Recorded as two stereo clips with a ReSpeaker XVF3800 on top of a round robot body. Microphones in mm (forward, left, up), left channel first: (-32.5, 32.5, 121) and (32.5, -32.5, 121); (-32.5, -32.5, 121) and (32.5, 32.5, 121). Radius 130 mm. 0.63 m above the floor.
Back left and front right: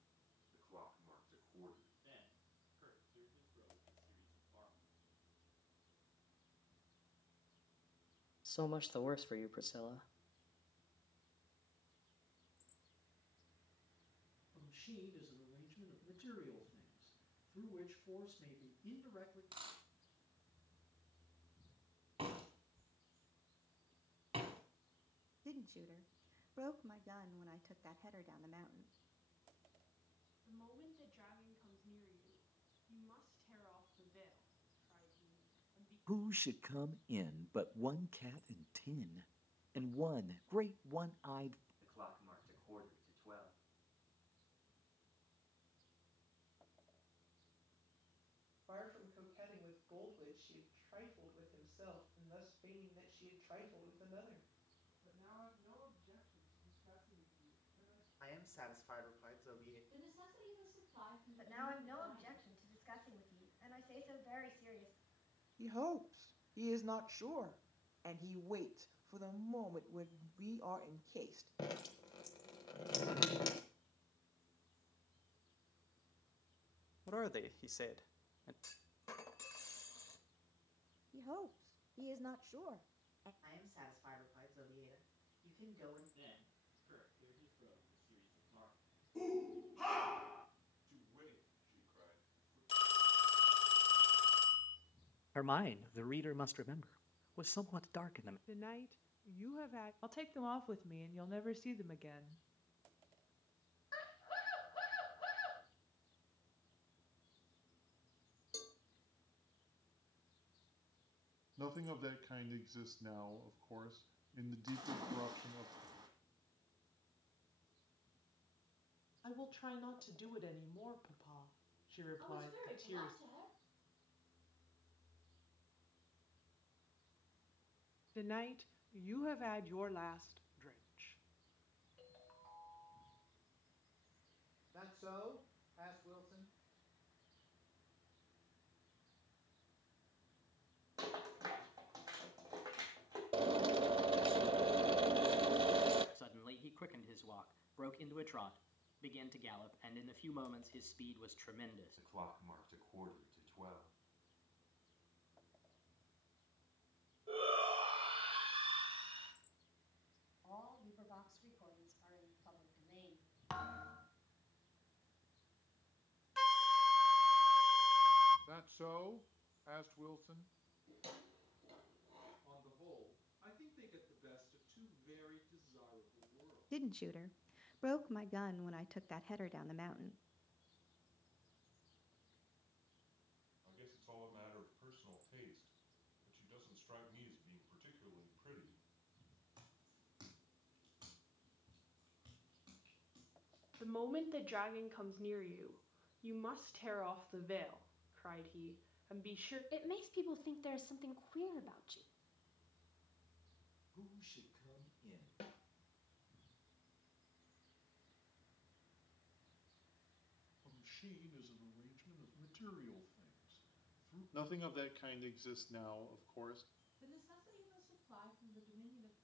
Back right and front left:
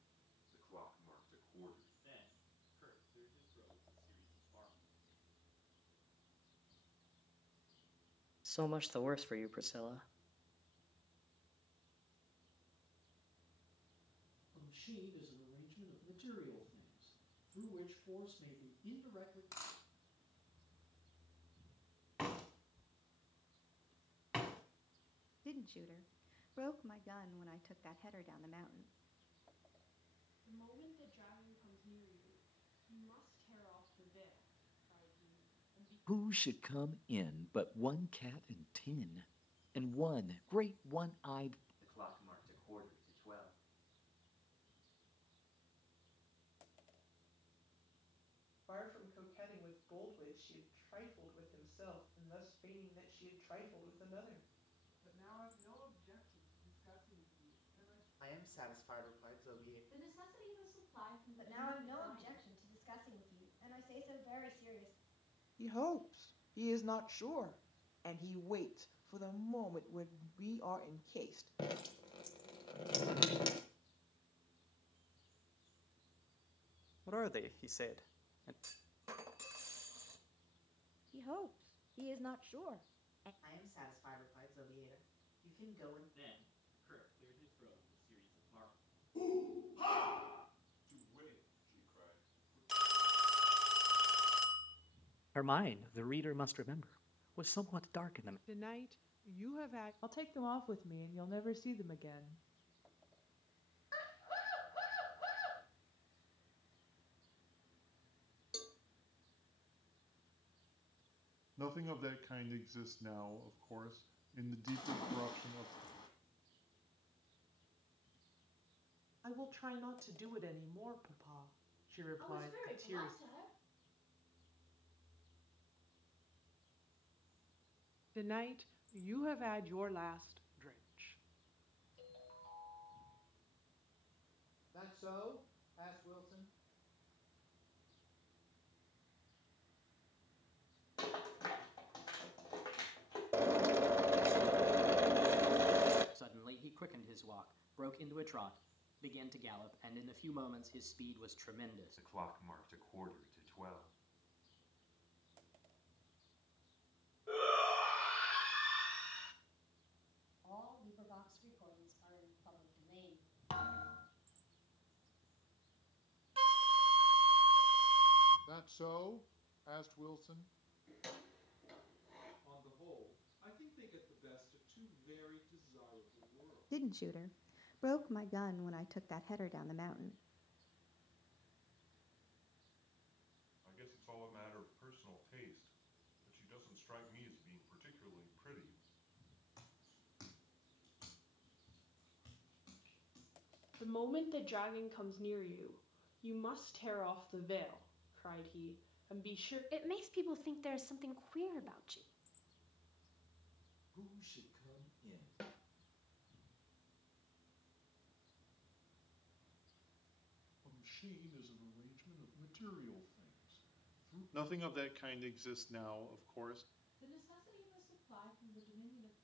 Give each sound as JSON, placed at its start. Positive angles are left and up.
{"t": 0.5, "sound": "a man speaking", "azimuth_deg": -95, "distance_m": 9.5}
{"t": 2.0, "sound": "a man speaking", "azimuth_deg": -90, "distance_m": 9.5}
{"t": 8.4, "sound": "a man speaking", "azimuth_deg": 125, "distance_m": 0.9}
{"t": 14.5, "sound": "a man speaking", "azimuth_deg": -165, "distance_m": 5.5}
{"t": 19.5, "sound": "a dropped coin", "azimuth_deg": -80, "distance_m": 2.5}
{"t": 22.2, "sound": "a door slam", "azimuth_deg": -50, "distance_m": 3.0}
{"t": 25.4, "sound": "a woman speaking", "azimuth_deg": -75, "distance_m": 1.2}
{"t": 30.4, "sound": "a woman speaking", "azimuth_deg": -135, "distance_m": 5.5}
{"t": 36.1, "sound": "a man speaking", "azimuth_deg": -75, "distance_m": 0.6}
{"t": 41.8, "sound": "a man speaking", "azimuth_deg": -110, "distance_m": 9.0}
{"t": 48.7, "sound": "a woman speaking", "azimuth_deg": -85, "distance_m": 4.0}
{"t": 55.0, "sound": "a woman speaking", "azimuth_deg": -65, "distance_m": 6.0}
{"t": 58.2, "sound": "a man speaking", "azimuth_deg": -165, "distance_m": 3.0}
{"t": 59.9, "sound": "a woman speaking", "azimuth_deg": -75, "distance_m": 6.0}
{"t": 61.4, "sound": "a woman speaking", "azimuth_deg": -150, "distance_m": 7.5}
{"t": 65.6, "sound": "a woman speaking", "azimuth_deg": -90, "distance_m": 1.2}
{"t": 71.6, "sound": "dripping", "azimuth_deg": 180, "distance_m": 1.3}
{"t": 77.1, "sound": "a man speaking", "azimuth_deg": 175, "distance_m": 0.7}
{"t": 78.6, "sound": "a clunk", "azimuth_deg": 90, "distance_m": 1.2}
{"t": 81.1, "sound": "a woman speaking", "azimuth_deg": -20, "distance_m": 0.6}
{"t": 83.4, "sound": "a man speaking", "azimuth_deg": -90, "distance_m": 6.5}
{"t": 86.1, "sound": "a man speaking", "azimuth_deg": -60, "distance_m": 7.5}
{"t": 89.2, "sound": "a shout", "azimuth_deg": -140, "distance_m": 2.0}
{"t": 90.9, "sound": "a man speaking", "azimuth_deg": -95, "distance_m": 6.0}
{"t": 92.7, "sound": "a phone ringing", "azimuth_deg": 130, "distance_m": 1.8}
{"t": 95.3, "sound": "a man speaking", "azimuth_deg": 175, "distance_m": 0.6}
{"t": 98.5, "sound": "a woman speaking", "azimuth_deg": 145, "distance_m": 0.7}
{"t": 100.0, "sound": "a woman speaking", "azimuth_deg": -140, "distance_m": 0.8}
{"t": 103.9, "sound": "a scream", "azimuth_deg": 170, "distance_m": 4.5}
{"t": 108.5, "sound": "a cowbell", "azimuth_deg": 120, "distance_m": 1.1}
{"t": 111.6, "sound": "a man speaking", "azimuth_deg": -10, "distance_m": 1.0}
{"t": 114.7, "sound": "a splash", "azimuth_deg": -95, "distance_m": 1.7}
{"t": 119.2, "sound": "a woman speaking", "azimuth_deg": 105, "distance_m": 1.8}
{"t": 122.2, "sound": "a woman speaking", "azimuth_deg": -80, "distance_m": 9.0}
{"t": 128.2, "sound": "a woman speaking", "azimuth_deg": 90, "distance_m": 1.0}
{"t": 132.0, "sound": "a ringtone", "azimuth_deg": -145, "distance_m": 3.5}
{"t": 134.7, "sound": "a man speaking", "azimuth_deg": -110, "distance_m": 3.0}
{"t": 141.0, "sound": "a rattle", "azimuth_deg": -95, "distance_m": 3.5}
{"t": 143.3, "sound": "a drill", "azimuth_deg": -20, "distance_m": 0.6}
{"t": 146.2, "sound": "a man speaking", "azimuth_deg": 80, "distance_m": 1.5}
{"t": 152.0, "sound": "a man speaking", "azimuth_deg": -55, "distance_m": 3.5}
{"t": 157.3, "sound": "a shout", "azimuth_deg": -55, "distance_m": 2.0}
{"t": 160.4, "sound": "a woman speaking", "azimuth_deg": -170, "distance_m": 6.5}
{"t": 163.5, "sound": "a thud", "azimuth_deg": -140, "distance_m": 1.8}
{"t": 166.4, "sound": "a flute", "azimuth_deg": 40, "distance_m": 0.6}
{"t": 168.5, "sound": "a man speaking", "azimuth_deg": -110, "distance_m": 0.9}
{"t": 170.9, "sound": "keys jangling", "azimuth_deg": -55, "distance_m": 5.0}
{"t": 172.4, "sound": "a man speaking", "azimuth_deg": -105, "distance_m": 8.5}
{"t": 176.7, "sound": "a woman speaking", "azimuth_deg": -145, "distance_m": 0.6}
{"t": 183.6, "sound": "a man speaking", "azimuth_deg": -70, "distance_m": 4.5}
{"t": 189.6, "sound": "footsteps", "azimuth_deg": -85, "distance_m": 2.5}
{"t": 193.8, "sound": "a woman speaking", "azimuth_deg": -120, "distance_m": 1.5}
{"t": 199.7, "sound": "a woman speaking", "azimuth_deg": 125, "distance_m": 1.7}
{"t": 203.9, "sound": "a man speaking", "azimuth_deg": 175, "distance_m": 3.0}
{"t": 205.4, "sound": "a snare drum", "azimuth_deg": 140, "distance_m": 1.3}
{"t": 210.6, "sound": "a man speaking", "azimuth_deg": 180, "distance_m": 3.0}
{"t": 214.3, "sound": "a man speaking", "azimuth_deg": 125, "distance_m": 1.4}
{"t": 217.0, "sound": "a woman speaking", "azimuth_deg": -120, "distance_m": 7.0}